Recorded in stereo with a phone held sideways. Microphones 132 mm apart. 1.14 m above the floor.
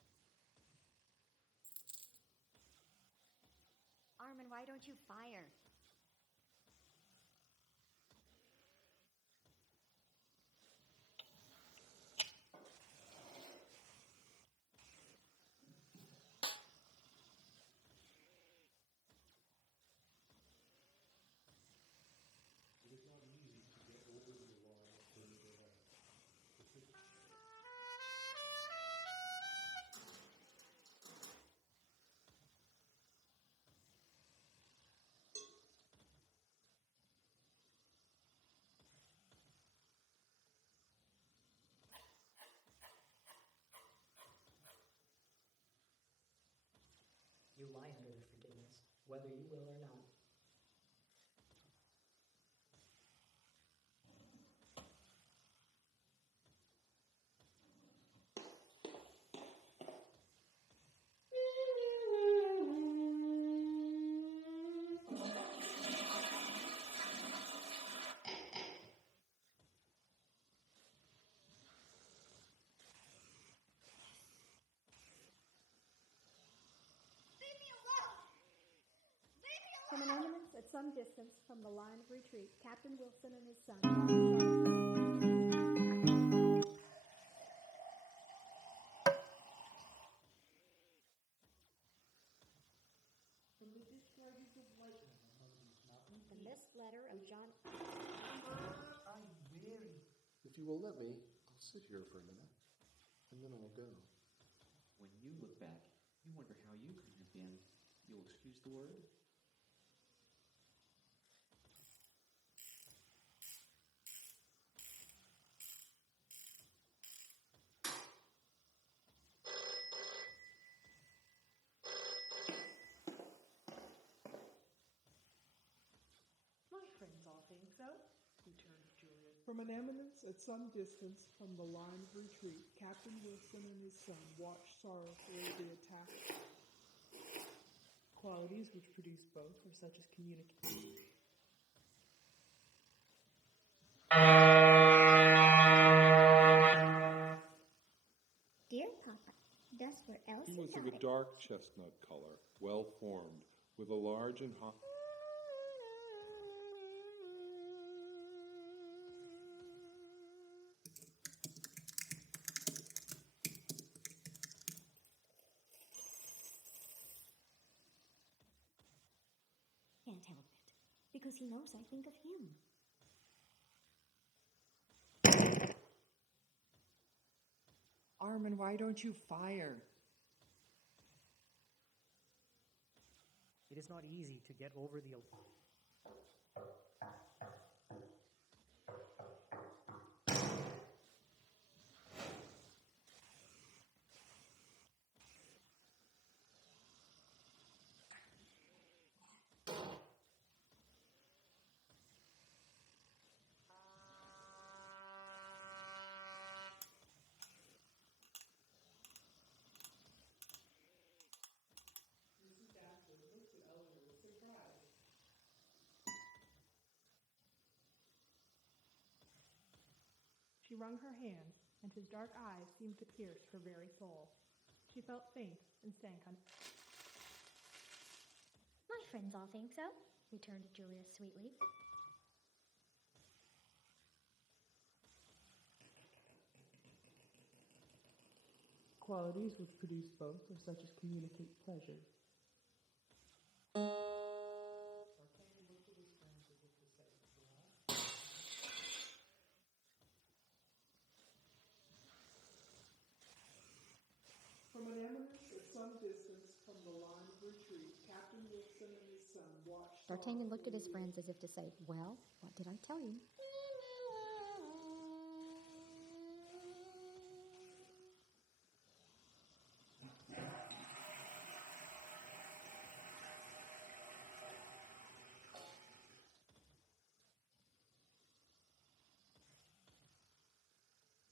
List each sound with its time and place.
1.6 s a dropped coin: 40° right (ahead or behind), 0.7 m
4.2 s a woman speaking: 5° left (ahead or behind), 0.9 m
11.2 s ticking: 50° left (ahead or behind), 0.6 m
12.5 s a drawer: 40° left (ahead or behind), 5 m
16.4 s a snare drum: 40° left (ahead or behind), 0.7 m
22.8 s a man speaking: 75° left (ahead or behind), 4 m
26.9 s a trumpet: 30° left (ahead or behind), 1.1 m
29.9 s a cupboard door: 30° left (ahead or behind), 4 m
35.4 s a cowbell: 60° right (ahead or behind), 1.5 m
41.9 s writing: 10° left (ahead or behind), 4.5 m
47.6 s a man speaking: 5° right (ahead or behind), 3.5 m
54.0 s a drawer: 50° left (ahead or behind), 1.0 m
58.4 s footsteps: 20° left (ahead or behind), 1.8 m; by 60.1 s 65° left (ahead or behind), 2.5 m
61.3 s singing: 60° left (ahead or behind), 7 m
65.1 s a toilet flushing: 45° right (ahead or behind), 1.8 m
68.2 s hammering: 5° left (ahead or behind), 6 m
73.9 s whispering: 30° right (ahead or behind), 3 m
77.4 s a shout: 75° left (ahead or behind), 2 m
79.9 s a woman speaking: 15° left (ahead or behind), 0.9 m
83.8 s a guitar: 10° left (ahead or behind), 0.7 m
86.7 s a running tap: 90° left, 7 m
89.1 s tapping: 30° left (ahead or behind), 0.6 m
93.6 s a man speaking: 80° left, 2.5 m
96.3 s a woman speaking: 85° right, 1.1 m
97.6 s laughter: 10° left (ahead or behind), 2.5 m
99.0 s a man speaking: 10° right (ahead or behind), 3 m
100.4 s a man speaking: 35° right (ahead or behind), 1.7 m
105.0 s a man speaking: 5° left (ahead or behind), 2.5 m
111.8 s a rattle: 75° left (ahead or behind), 3.5 m
117.8 s a thud: centre (ahead or behind), 5.5 m
119.4 s a phone ringing: 35° right (ahead or behind), 0.9 m
122.5 s footsteps: 15° left (ahead or behind), 1.2 m; by 124.6 s 25° left (ahead or behind), 3.5 m
126.7 s a woman speaking: 10° left (ahead or behind), 2.5 m
129.5 s a woman speaking: 60° left (ahead or behind), 1.0 m
135.2 s chopping: 85° left, 3 m
138.2 s a woman speaking: 70° left (ahead or behind), 1.3 m
140.6 s a clunk: 25° left (ahead or behind), 3 m
144.1 s a car horn: 10° left (ahead or behind), 2 m
148.7 s a woman speaking: 70° left (ahead or behind), 1.0 m
150.5 s a man speaking: 60° right (ahead or behind), 0.8 m
154.8 s singing: 25° left (ahead or behind), 0.6 m
160.8 s typing on a keyboard: centre (ahead or behind), 1.0 m
165.0 s a dropped coin: 65° left (ahead or behind), 1.5 m
170.1 s a woman speaking: 55° left (ahead or behind), 1.0 m
175.2 s a door slam: 80° left, 0.5 m
178.2 s a woman speaking: 65° right (ahead or behind), 0.7 m
183.7 s a man speaking: 20° right (ahead or behind), 0.6 m
185.3 s knocking: 80° left, 4.5 m
190.3 s a door slam: 40° left (ahead or behind), 5 m
192.1 s a whoosh: 5° left (ahead or behind), 6 m
198.1 s a squeak: 40° left (ahead or behind), 5.5 m
199.7 s an explosion: 35° right (ahead or behind), 1.5 m
203.7 s a trumpet: 30° left (ahead or behind), 3 m
206.8 s cutlery clinking: 50° right (ahead or behind), 0.8 m
212.4 s a woman speaking: 65° left (ahead or behind), 4.5 m
216.1 s a guitar: 50° left (ahead or behind), 1.5 m
220.6 s a woman speaking: 10° left (ahead or behind), 0.8 m
226.5 s crumpling: 5° left (ahead or behind), 2.5 m
228.9 s a woman speaking: 5° right (ahead or behind), 1.0 m
231.6 s a piano: 55° left (ahead or behind), 0.6 m
235.5 s a zipper: 85° left, 5 m
239.0 s a woman speaking: 35° left (ahead or behind), 1.1 m
243.8 s a guitar: 40° right (ahead or behind), 0.6 m
245.2 s a woman speaking: 35° left (ahead or behind), 5.5 m
247.9 s breaking glass: 40° left (ahead or behind), 3.5 m
254.7 s a woman speaking: 55° left (ahead or behind), 3.5 m
260.1 s a woman speaking: 30° right (ahead or behind), 0.5 m
263.4 s singing: 30° right (ahead or behind), 1.7 m
270.0 s a toilet flushing: 75° left (ahead or behind), 3.5 m
275.5 s a snare drum: 35° right (ahead or behind), 2.5 m